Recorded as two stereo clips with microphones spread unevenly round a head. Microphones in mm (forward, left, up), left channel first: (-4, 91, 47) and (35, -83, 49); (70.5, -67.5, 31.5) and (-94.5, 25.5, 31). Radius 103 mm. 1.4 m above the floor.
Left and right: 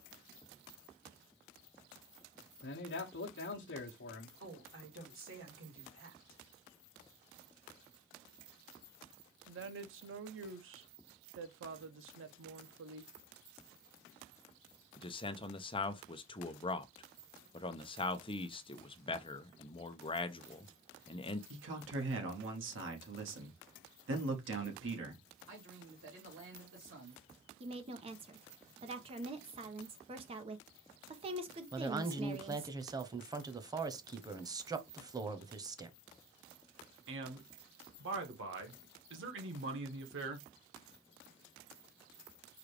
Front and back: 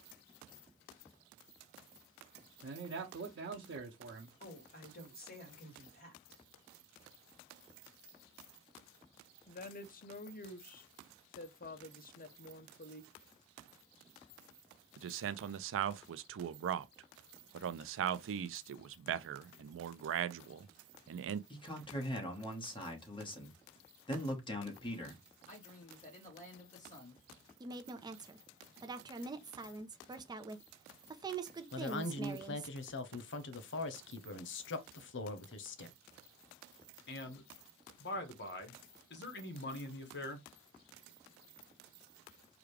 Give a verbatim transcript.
Then he'd have to look downstairs for him. Oh, I don't say I can do that. Then it's no use, said Father de Smet mournfully. The descent on the south was too abrupt, but on the southeast it was better and more gradual. And en- He cocked her head on one side to listen, then looked down at Peter. I dreamed that in the land of the sun. He made no answer, but after a minute's silence burst out with, a famous good thing, Mother Anjani planted herself in front of the forest keeper and struck the floor with her stick. And, by the by, is there any money in the affair?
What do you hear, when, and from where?
2.6 s a man speaking: 125° left, 0.8 m
4.4 s a woman speaking: 70° right, 2 m
9.5 s a woman speaking: 75° right, 0.8 m
15.0 s a man speaking: 165° left, 0.5 m
21.5 s a man speaking: 95° right, 1.4 m
25.5 s a man speaking: 80° right, 3 m
27.6 s a woman speaking: 140° right, 0.7 m
31.7 s a woman speaking: 10° right, 0.7 m
37.1 s a man speaking: 60° right, 1.2 m